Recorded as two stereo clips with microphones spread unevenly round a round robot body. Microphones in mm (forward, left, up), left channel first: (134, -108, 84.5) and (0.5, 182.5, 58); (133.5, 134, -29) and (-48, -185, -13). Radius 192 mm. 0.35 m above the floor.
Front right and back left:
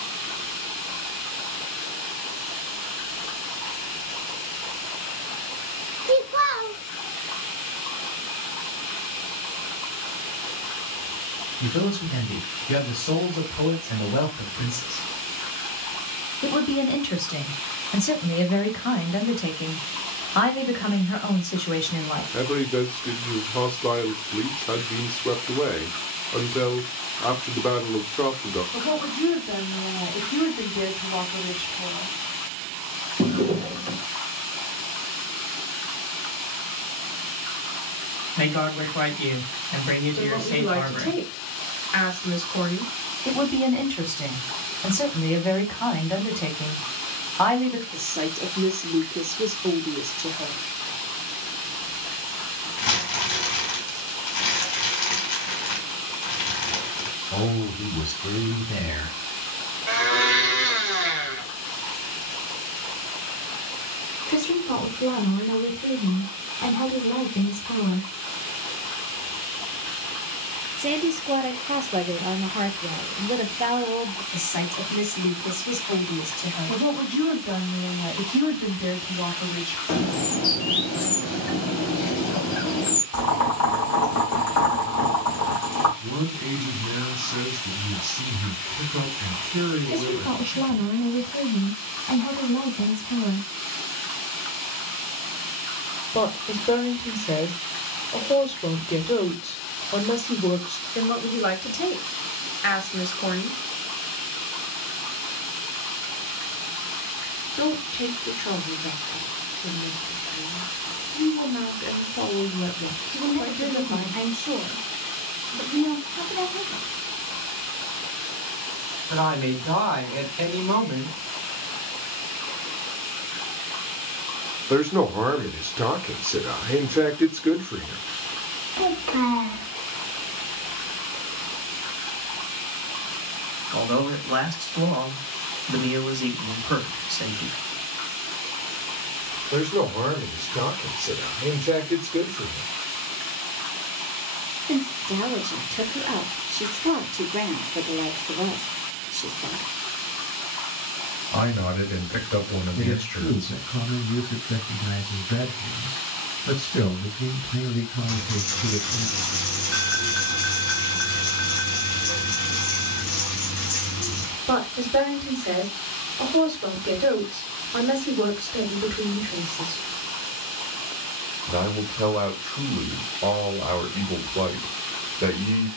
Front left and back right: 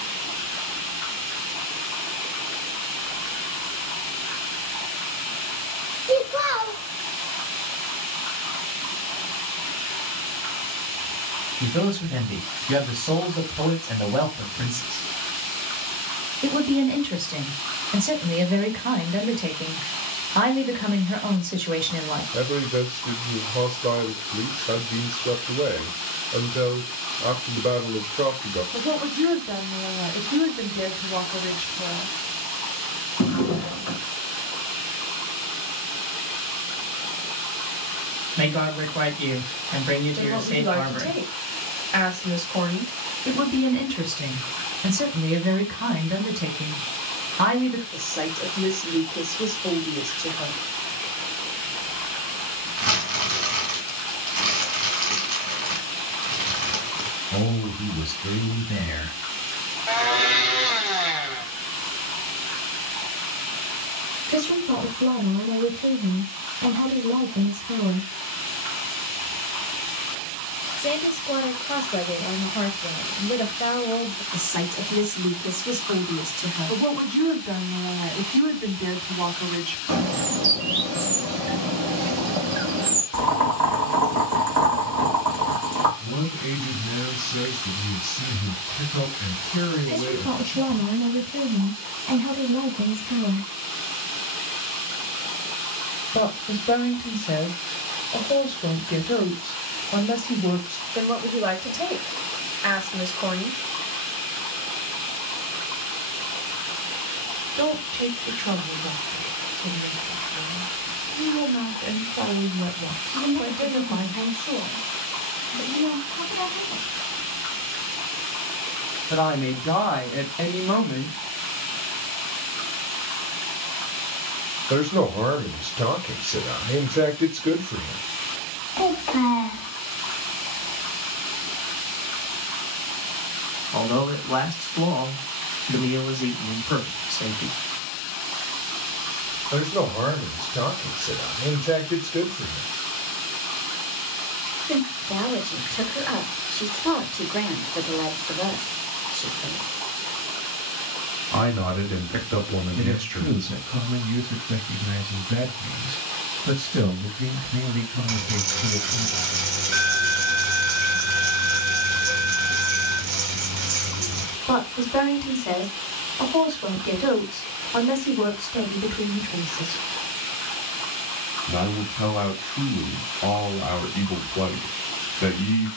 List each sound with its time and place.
6.1 s a child speaking: 160° left, 0.7 m
11.6 s a man speaking: 45° right, 1.9 m
16.4 s a woman speaking: 65° right, 1.4 m
22.3 s a man speaking: 155° right, 0.9 m
28.7 s a woman speaking: 50° right, 2.0 m
33.2 s a drawer: 55° left, 0.9 m
38.4 s a man speaking: 80° right, 2.5 m
40.2 s a woman speaking: 50° right, 1.4 m
43.2 s a woman speaking: 150° right, 1.4 m
47.9 s a woman speaking: 140° left, 0.9 m
52.8 s crumpling: 60° right, 3 m
57.3 s a man speaking: straight ahead, 1.5 m
59.9 s a blender: 150° left, 1.1 m
64.3 s a woman speaking: 115° right, 1.8 m
70.8 s a woman speaking: 100° left, 0.8 m
74.3 s a woman speaking: 80° right, 2.5 m
76.7 s a woman speaking: 70° right, 2.5 m
79.9 s a bird: 70° right, 1.1 m
83.1 s boiling: 85° right, 2 m
86.0 s a man speaking: 120° left, 2 m
89.9 s a woman speaking: 95° right, 3 m
96.1 s a woman speaking: 5° left, 1.3 m
101.0 s a woman speaking: 45° right, 1.3 m
107.6 s a woman speaking: 105° right, 1.1 m
113.1 s a woman speaking: 90° left, 1.2 m
119.1 s a woman speaking: 120° left, 1.8 m
124.7 s a man speaking: straight behind, 0.8 m
128.8 s a child speaking: 75° left, 1.6 m
133.7 s a man speaking: 90° left, 1.5 m
139.5 s a man speaking: 130° left, 1.5 m
144.7 s a woman speaking: 140° left, 1.0 m
151.3 s a man speaking: 85° right, 2.5 m
152.8 s a man speaking: 95° right, 3 m
158.1 s a dropped coin: 115° right, 0.9 m
164.5 s a woman speaking: 75° left, 1.9 m
171.5 s a man speaking: 60° left, 1.6 m